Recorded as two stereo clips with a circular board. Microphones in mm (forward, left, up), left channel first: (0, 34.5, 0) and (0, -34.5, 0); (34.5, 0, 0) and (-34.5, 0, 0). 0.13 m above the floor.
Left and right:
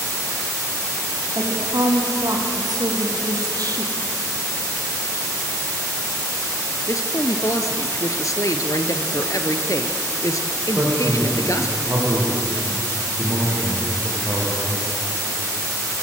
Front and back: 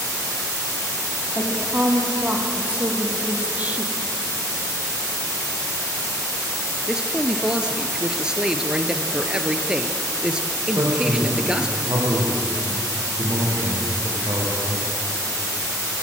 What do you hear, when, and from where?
1.4 s a woman speaking: 110° right, 6.5 m; by 3.9 s 115° right, 4 m
6.9 s a man speaking: 105° left, 1.8 m
10.7 s a man speaking: 150° right, 8.5 m